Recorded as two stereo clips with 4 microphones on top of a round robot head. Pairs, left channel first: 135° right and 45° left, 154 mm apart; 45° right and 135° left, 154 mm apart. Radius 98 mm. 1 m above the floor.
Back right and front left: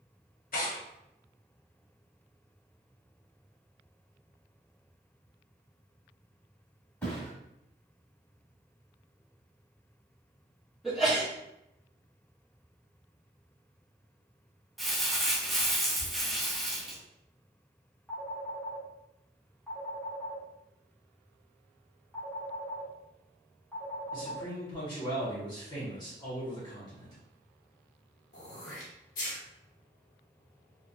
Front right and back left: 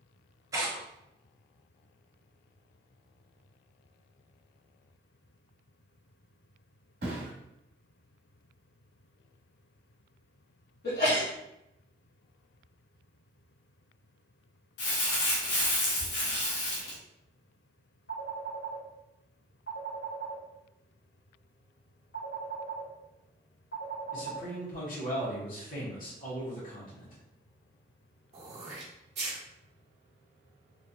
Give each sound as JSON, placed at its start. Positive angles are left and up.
{"t": 0.5, "sound": "tearing paper", "azimuth_deg": -155, "distance_m": 1.0}
{"t": 7.0, "sound": "a thud", "azimuth_deg": 145, "distance_m": 1.1}
{"t": 10.8, "sound": "a sneeze", "azimuth_deg": -45, "distance_m": 1.8}
{"t": 14.8, "sound": "crumpling", "azimuth_deg": -45, "distance_m": 0.8}
{"t": 18.1, "sound": "a phone ringing", "azimuth_deg": -60, "distance_m": 1.5}
{"t": 24.1, "sound": "a man speaking", "azimuth_deg": -75, "distance_m": 1.7}
{"t": 28.3, "sound": "throat clearing", "azimuth_deg": -175, "distance_m": 0.9}